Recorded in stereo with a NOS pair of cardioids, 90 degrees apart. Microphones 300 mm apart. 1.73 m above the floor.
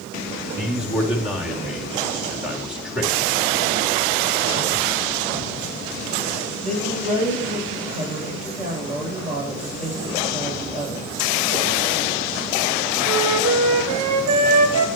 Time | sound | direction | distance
0.6 | a man speaking | straight ahead | 3.5 m
6.6 | a woman speaking | 25° right | 8.5 m
13.1 | a flute | 65° right | 1.2 m